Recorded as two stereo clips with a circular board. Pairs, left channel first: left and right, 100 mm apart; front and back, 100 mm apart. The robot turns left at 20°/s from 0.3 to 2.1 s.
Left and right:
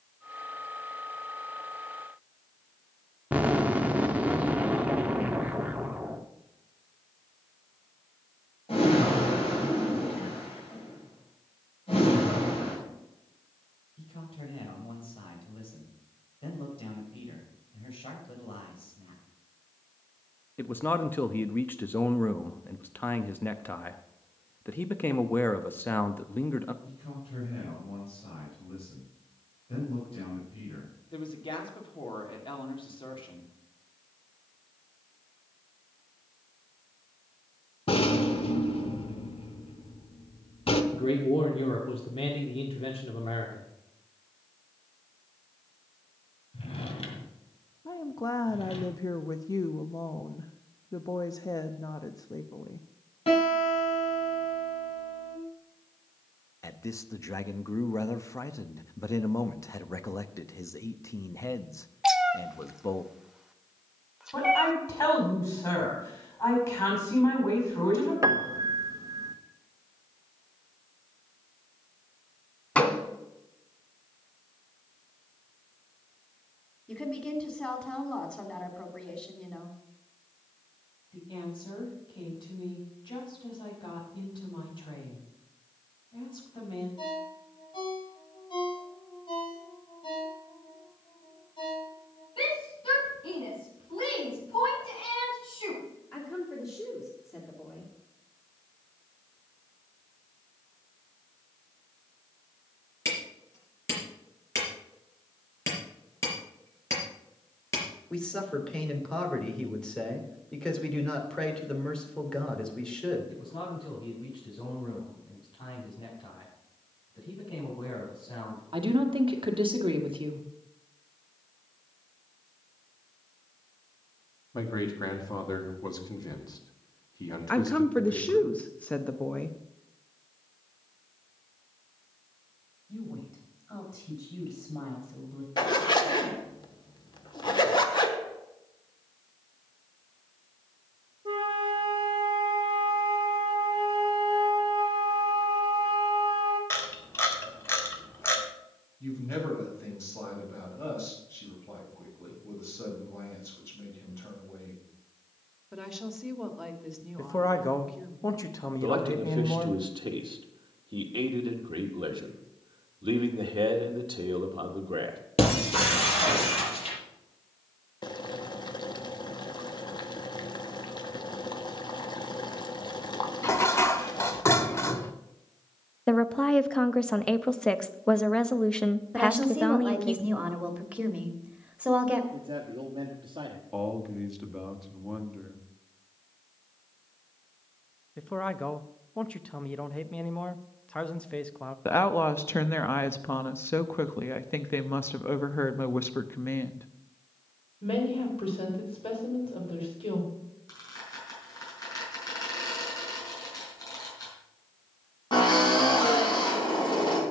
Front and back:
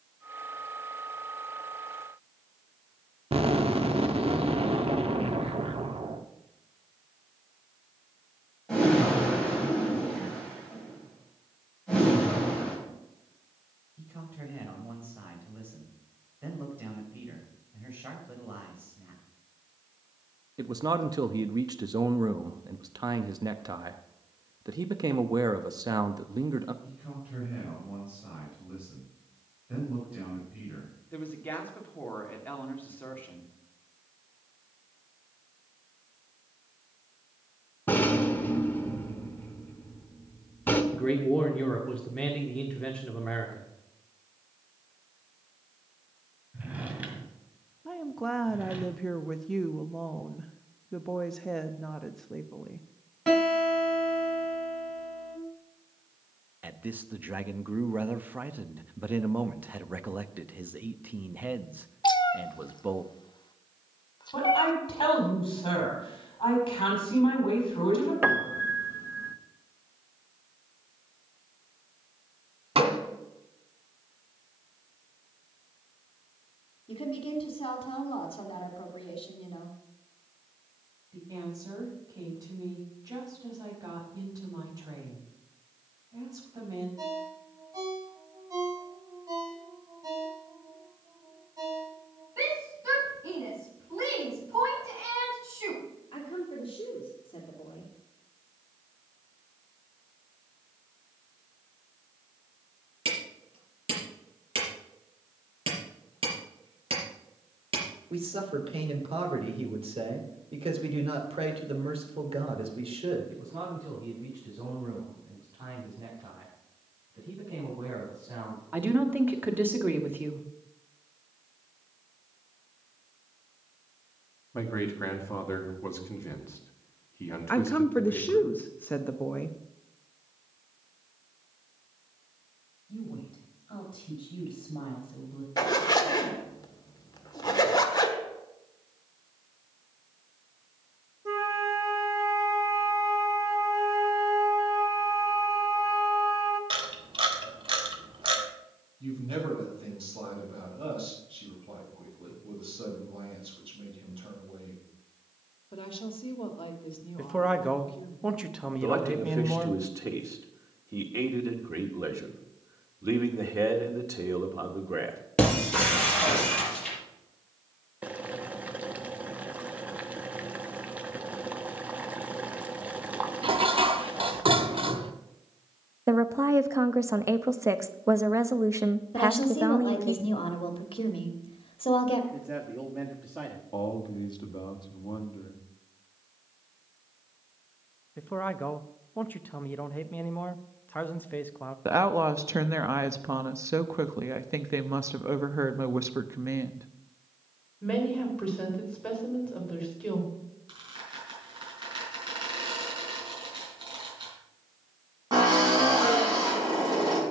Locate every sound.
3.3 s an explosion: 165° right, 1.0 m
8.7 s a whoosh: 80° left, 6 m
14.0 s a man speaking: 110° left, 4 m
20.6 s a man speaking: 150° left, 0.6 m
26.8 s a man speaking: 100° left, 4.5 m
31.1 s a woman speaking: 70° left, 2 m
37.9 s a rattle: 70° left, 1.2 m
40.9 s a man speaking: 80° left, 1.5 m
46.5 s a drawer: 105° left, 1.9 m
47.9 s a woman speaking: 80° left, 0.6 m
53.3 s a guitar: 85° left, 6 m
56.6 s a man speaking: 120° left, 0.6 m
62.0 s a cat meowing: 10° right, 0.5 m
64.3 s a woman speaking: 35° left, 5.5 m
68.2 s a piano: 120° right, 1.3 m
72.8 s a gunshot: 165° left, 1.6 m
76.9 s a woman speaking: 10° left, 2.5 m
81.1 s a woman speaking: 125° left, 5 m
87.0 s a ringtone: 125° left, 3.5 m
92.4 s a shout: 120° left, 6.5 m
96.1 s a woman speaking: 30° left, 2.5 m
103.0 s hammering: 150° left, 5 m
108.1 s a man speaking: 170° left, 2.5 m
113.3 s a man speaking: 125° left, 5.5 m
118.7 s a woman speaking: 110° right, 1.6 m
124.5 s a man speaking: 55° left, 1.6 m
127.5 s a woman speaking: 35° left, 0.6 m
132.9 s a woman speaking: 35° left, 4.5 m
135.6 s a zipper: 50° left, 1.3 m
141.2 s a flute: 125° right, 2 m
146.7 s a camera shutter: 155° left, 1.8 m
149.0 s a man speaking: 155° left, 5 m
155.7 s a woman speaking: 5° right, 1.5 m
157.2 s a man speaking: 100° left, 1.0 m
158.8 s a man speaking: 125° right, 1.6 m
165.4 s breaking glass: 80° left, 6 m
168.0 s boiling: 110° left, 1.0 m
173.4 s dishes clattering: 150° left, 0.8 m
176.1 s a woman speaking: 165° left, 0.6 m
179.1 s a woman speaking: 15° right, 1.4 m
182.3 s a man speaking: 100° right, 1.4 m
183.7 s a man speaking: straight ahead, 1.3 m
188.2 s a man speaking: 30° left, 0.5 m
191.8 s a woman speaking: 140° left, 0.6 m
197.8 s a woman speaking: 80° left, 3.5 m
200.7 s a squeak: 140° left, 4.5 m
205.3 s a drill: 130° left, 6.5 m